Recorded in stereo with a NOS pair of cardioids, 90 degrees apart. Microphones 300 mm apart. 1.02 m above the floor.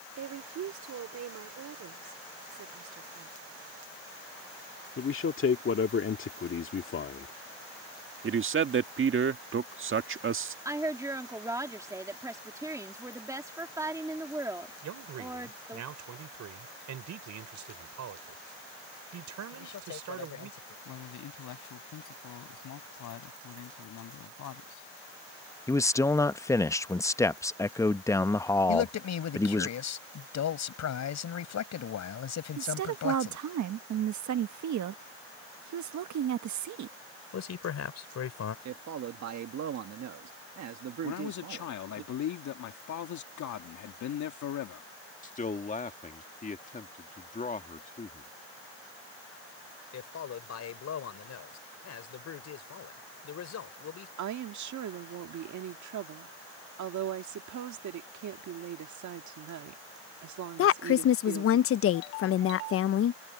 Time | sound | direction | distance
0.2 | a woman speaking | 60° right | ?
5.0 | a man speaking | 40° left | ?
8.2 | a man speaking | 40° right | ?
10.7 | a woman speaking | 10° right | ?
14.8 | a man speaking | 60° right | ?
19.5 | a man speaking | 65° left | ?
20.9 | a man speaking | 70° left | ?
25.7 | a man speaking | 10° left | ?
28.7 | a man speaking | 60° left | ?
32.6 | a woman speaking | 70° right | ?
37.3 | a man speaking | 55° left | ?
38.6 | a man speaking | 60° right | ?
41.0 | a man speaking | 65° left | ?
45.2 | a man speaking | 25° left | ?
49.9 | a man speaking | 55° left | ?
54.2 | a woman speaking | 65° right | ?
60.6 | a woman speaking | 45° left | ?